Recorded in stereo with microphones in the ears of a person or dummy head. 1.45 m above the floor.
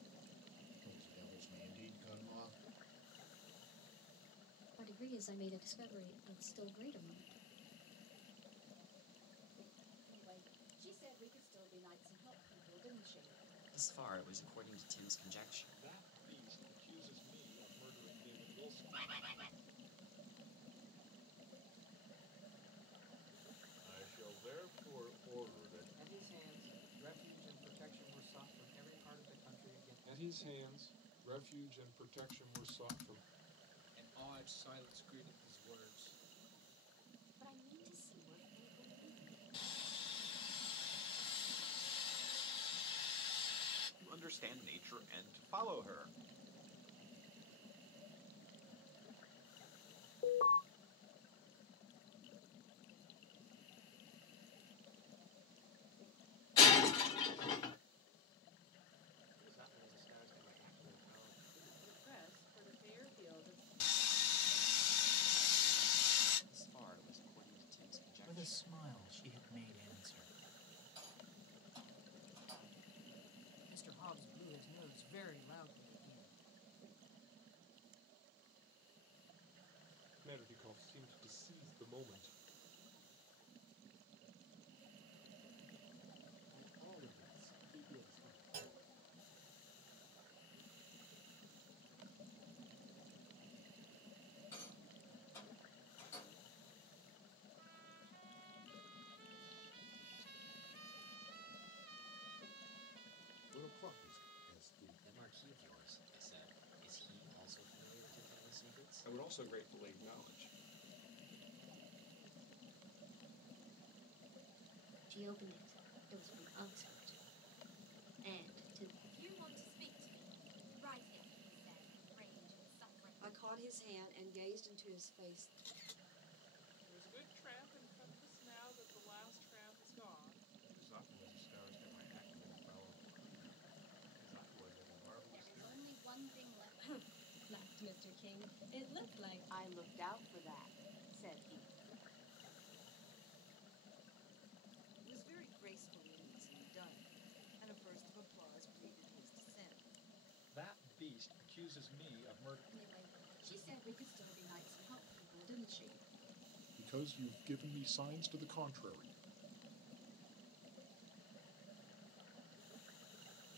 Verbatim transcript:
What degree is I made a discovery of still greater moment. Anyway, she said we could still be knights and help people, didn't she? Thus far, it was according to Tim's conjecture. That beast accuses me of murdering David Wilson. I shall therefore order that at his hands, refuge and protection were sought from every part of the country against At his hands, refuge and protection were sought from An awed silence greeted his words. But I need to see what they believe. To understand nature and to follow her. With a smile, she had made answer. Mister Hobbs blew his nose very loudly again. Meredith seemed to seize the moment. And all of us, he is right. What o'clock is it? Asked the... That Marquis of yours, I said, is he also familiar with your family secrets? I would also gratefully acknowledge. She opened it. It was from Oxford. And to... You want to speak to me? Right here, he said, rage and suffering. I caught his hand and gazed into his face. There's a good tramp in front of us now that the last tramp is gone. As often as the stars get my accident fellow. There is only one thing left. Laughed Mister King. It looked like... I looked out for that, said he. It was very gracefully and easily done, and a burst of applause greeted his descent. That beast accuses me of murder. Anyway, she said we could still be knights and help people, didn't she? Because you've given me signs to the contrary.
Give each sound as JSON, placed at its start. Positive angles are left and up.
{"t": 0.8, "sound": "a man speaking", "side_deg": -40, "distance_m": 2.5}
{"t": 4.8, "sound": "a woman speaking", "side_deg": 45, "distance_m": 0.9}
{"t": 10.1, "sound": "a woman speaking", "side_deg": -15, "distance_m": 1.4}
{"t": 13.7, "sound": "a man speaking", "side_deg": 65, "distance_m": 0.9}
{"t": 15.8, "sound": "a man speaking", "side_deg": -40, "distance_m": 1.5}
{"t": 18.9, "sound": "a bird", "side_deg": -10, "distance_m": 1.9}
{"t": 23.8, "sound": "a man speaking", "side_deg": -10, "distance_m": 1.6}
{"t": 26.0, "sound": "a man speaking", "side_deg": -10, "distance_m": 1.5}
{"t": 30.1, "sound": "a man speaking", "side_deg": -35, "distance_m": 1.1}
{"t": 32.2, "sound": "typing on a keyboard", "side_deg": 80, "distance_m": 0.8}
{"t": 34.0, "sound": "a man speaking", "side_deg": -60, "distance_m": 2.0}
{"t": 37.4, "sound": "a woman speaking", "side_deg": -25, "distance_m": 2.5}
{"t": 39.5, "sound": "sawing", "side_deg": 25, "distance_m": 0.9}
{"t": 44.0, "sound": "a man speaking", "side_deg": -10, "distance_m": 0.7}
{"t": 50.2, "sound": "an alarm", "side_deg": 30, "distance_m": 1.2}
{"t": 56.6, "sound": "breaking glass", "side_deg": 25, "distance_m": 0.9}
{"t": 59.4, "sound": "a man speaking", "side_deg": -55, "distance_m": 2.0}
{"t": 61.8, "sound": "a woman speaking", "side_deg": 10, "distance_m": 0.8}
{"t": 63.8, "sound": "sawing", "side_deg": 85, "distance_m": 1.2}
{"t": 66.5, "sound": "a man speaking", "side_deg": 20, "distance_m": 0.8}
{"t": 68.2, "sound": "a man speaking", "side_deg": 0, "distance_m": 1.8}
{"t": 71.0, "sound": "a rattle", "side_deg": -20, "distance_m": 3.0}
{"t": 73.7, "sound": "a woman speaking", "side_deg": 60, "distance_m": 0.6}
{"t": 80.2, "sound": "a man speaking", "side_deg": -15, "distance_m": 0.7}
{"t": 86.5, "sound": "a man speaking", "side_deg": -70, "distance_m": 1.1}
{"t": 88.5, "sound": "a clunk", "side_deg": -45, "distance_m": 0.9}
{"t": 94.5, "sound": "a rattle", "side_deg": 15, "distance_m": 1.2}
{"t": 97.5, "sound": "a trumpet", "side_deg": -60, "distance_m": 1.3}
{"t": 103.5, "sound": "a man speaking", "side_deg": 50, "distance_m": 0.7}
{"t": 105.0, "sound": "a man speaking", "side_deg": -55, "distance_m": 2.0}
{"t": 109.0, "sound": "a man speaking", "side_deg": 45, "distance_m": 0.8}
{"t": 115.1, "sound": "a woman speaking", "side_deg": -40, "distance_m": 1.5}
{"t": 119.0, "sound": "a woman speaking", "side_deg": -60, "distance_m": 2.5}
{"t": 123.2, "sound": "a woman speaking", "side_deg": -40, "distance_m": 1.0}
{"t": 125.6, "sound": "a camera shutter", "side_deg": 10, "distance_m": 0.9}
{"t": 126.9, "sound": "a woman speaking", "side_deg": 10, "distance_m": 1.2}
{"t": 130.7, "sound": "a man speaking", "side_deg": -65, "distance_m": 1.4}
{"t": 135.3, "sound": "a woman speaking", "side_deg": -50, "distance_m": 2.0}
{"t": 136.8, "sound": "a woman speaking", "side_deg": 30, "distance_m": 1.3}
{"t": 139.5, "sound": "a woman speaking", "side_deg": 10, "distance_m": 0.8}
{"t": 145.0, "sound": "a woman speaking", "side_deg": 60, "distance_m": 1.0}
{"t": 150.5, "sound": "a man speaking", "side_deg": 0, "distance_m": 1.7}
{"t": 152.7, "sound": "a woman speaking", "side_deg": -50, "distance_m": 2.5}
{"t": 156.8, "sound": "a man speaking", "side_deg": -45, "distance_m": 0.6}